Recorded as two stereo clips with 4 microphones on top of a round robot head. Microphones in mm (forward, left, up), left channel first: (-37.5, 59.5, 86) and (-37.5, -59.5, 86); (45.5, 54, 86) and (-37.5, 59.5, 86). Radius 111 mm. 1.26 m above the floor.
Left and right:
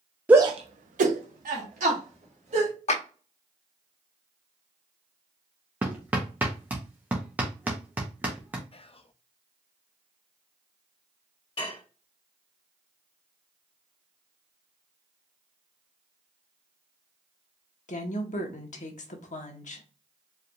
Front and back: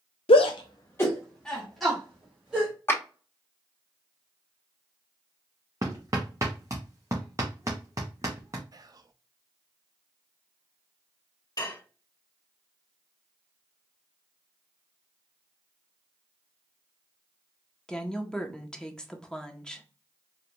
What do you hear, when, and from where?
0.3 s a shout: 10° right, 0.5 m; by 2.7 s 100° right, 2.5 m
2.9 s a clap: 60° left, 1.5 m
5.8 s hammering: 150° right, 0.5 m
8.7 s whispering: 130° left, 0.7 m
11.6 s dishes clattering: 40° left, 1.8 m
17.9 s a woman speaking: 80° left, 1.1 m